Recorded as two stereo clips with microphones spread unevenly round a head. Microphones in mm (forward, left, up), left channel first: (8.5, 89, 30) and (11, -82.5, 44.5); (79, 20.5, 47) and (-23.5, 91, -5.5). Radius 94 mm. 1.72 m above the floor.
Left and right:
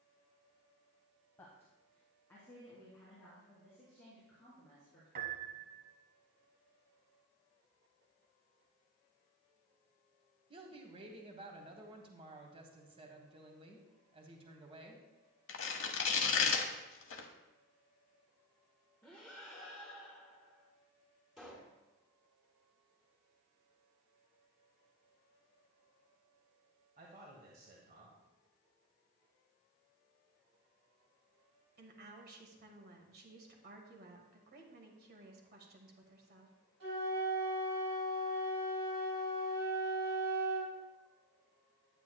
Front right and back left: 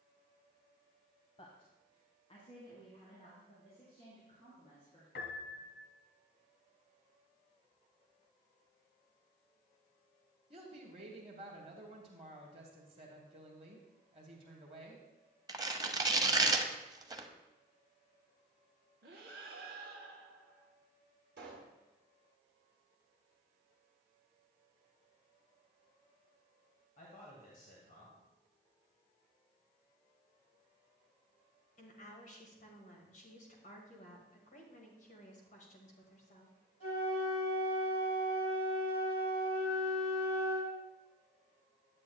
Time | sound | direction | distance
1.4 | a woman speaking | 15° left | 1.2 m
5.2 | a piano | 45° right | 1.0 m
10.5 | a woman speaking | 150° right | 1.2 m
15.5 | tearing paper | 85° left | 0.9 m
19.0 | breathing | straight behind | 0.9 m
21.4 | a pop | 175° right | 1.7 m
27.0 | a man speaking | 50° right | 1.6 m
31.8 | a woman speaking | 55° right | 1.6 m
36.8 | a flute | 70° right | 3.5 m